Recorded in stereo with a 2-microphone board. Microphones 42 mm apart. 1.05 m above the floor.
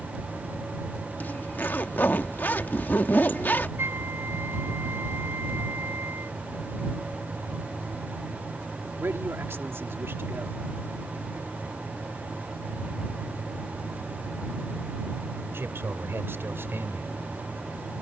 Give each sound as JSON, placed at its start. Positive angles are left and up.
{"t": 1.2, "sound": "a zipper", "side_deg": 55}
{"t": 3.8, "sound": "a flute", "side_deg": -80}
{"t": 9.0, "sound": "a man speaking", "side_deg": -80}
{"t": 15.5, "sound": "a man speaking", "side_deg": -75}